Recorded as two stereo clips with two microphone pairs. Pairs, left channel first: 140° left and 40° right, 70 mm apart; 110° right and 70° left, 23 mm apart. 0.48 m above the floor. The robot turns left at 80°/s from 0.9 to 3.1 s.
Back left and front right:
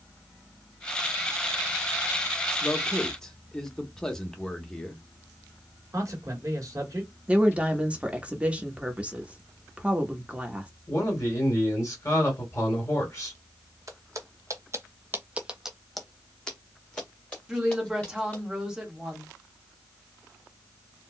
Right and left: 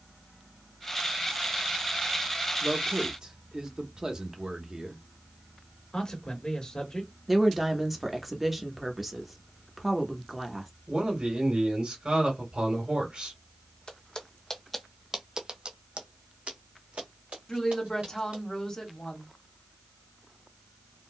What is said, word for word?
Locate is the pleasant word here. Consequently, a subject. They were diamonds for exhibition purposes, probably glass. One of the Indians got up upon a horse. Julie Le Breton rose at once.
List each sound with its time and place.
2.6 s a man speaking: 110° left, 0.8 m; by 5.0 s 70° left, 0.8 m
5.9 s a man speaking: 65° right, 1.6 m
7.3 s a woman speaking: 5° left, 0.9 m
10.9 s a man speaking: 110° left, 2.5 m
13.9 s footsteps: 70° right, 0.9 m; by 18.4 s 75° left, 2.5 m
17.5 s a woman speaking: 105° right, 1.3 m